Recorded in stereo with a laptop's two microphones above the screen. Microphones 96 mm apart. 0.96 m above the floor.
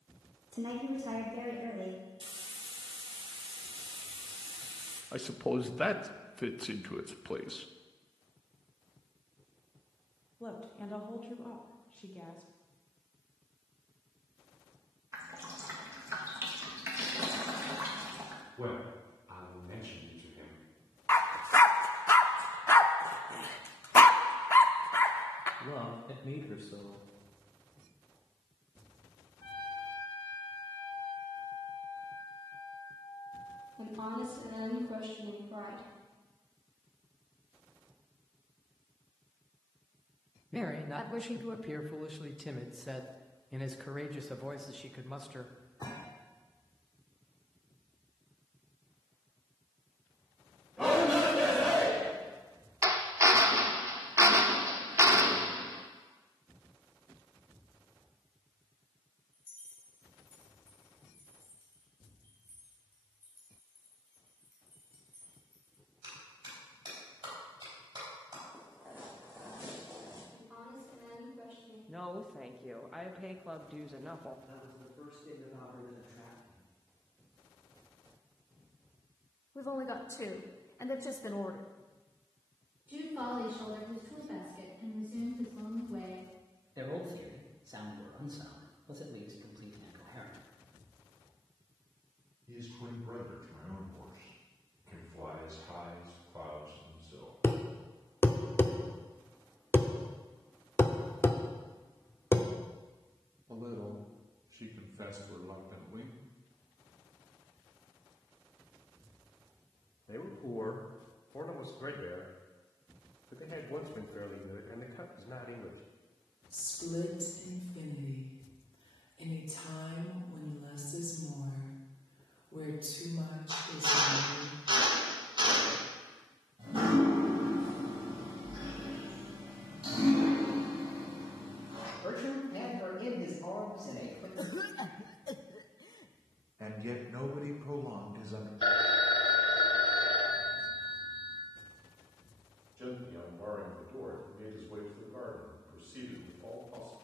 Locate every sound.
0.5 s a woman speaking: 50° right (ahead or behind), 0.5 m; by 2.0 s 65° right (ahead or behind), 1.6 m
2.2 s frying: 60° right (ahead or behind), 0.9 m
5.1 s a man speaking: centre (ahead or behind), 0.6 m
10.4 s a woman speaking: 15° left (ahead or behind), 0.8 m
15.1 s dripping: 25° right (ahead or behind), 1.4 m
18.6 s a man speaking: 35° right (ahead or behind), 3 m
21.1 s a dog barking: 25° left (ahead or behind), 0.6 m
25.6 s a man speaking: 35° left (ahead or behind), 0.6 m
29.4 s a trumpet: 60° left (ahead or behind), 1.2 m
33.8 s a woman speaking: 55° right (ahead or behind), 1.9 m
40.5 s a man speaking: 5° right (ahead or behind), 0.5 m
45.8 s a thud: 45° left (ahead or behind), 1.4 m
50.8 s a shout: 5° right (ahead or behind), 4 m
52.8 s a drill: 30° right (ahead or behind), 0.6 m
59.3 s keys jangling: 20° left (ahead or behind), 3.5 m
66.0 s a clap: 55° right (ahead or behind), 4 m
68.5 s footsteps: 15° right (ahead or behind), 4 m; by 70.2 s 35° right (ahead or behind), 3 m
70.3 s a woman speaking: 10° right (ahead or behind), 4.5 m
71.9 s a woman speaking: 5° right (ahead or behind), 0.7 m
74.5 s a man speaking: centre (ahead or behind), 2.5 m
79.5 s a woman speaking: 30° left (ahead or behind), 0.7 m
82.9 s a woman speaking: 20° right (ahead or behind), 2.5 m
86.8 s a man speaking: 45° right (ahead or behind), 1.3 m
92.5 s a man speaking: 40° right (ahead or behind), 4 m
97.4 s a thud: 25° left (ahead or behind), 0.6 m
103.5 s a man speaking: 35° right (ahead or behind), 1.3 m
110.1 s a man speaking: 40° left (ahead or behind), 1.2 m
116.5 s a woman speaking: 65° left (ahead or behind), 1.8 m
123.5 s a drill: 55° right (ahead or behind), 0.7 m
126.6 s dripping: 70° right (ahead or behind), 4 m
132.0 s a man speaking: 35° left (ahead or behind), 2.0 m
134.4 s a cough: 45° left (ahead or behind), 0.6 m
136.6 s a man speaking: 35° right (ahead or behind), 0.9 m
138.6 s a phone ringing: 60° left (ahead or behind), 0.8 m
142.8 s a man speaking: 25° right (ahead or behind), 2 m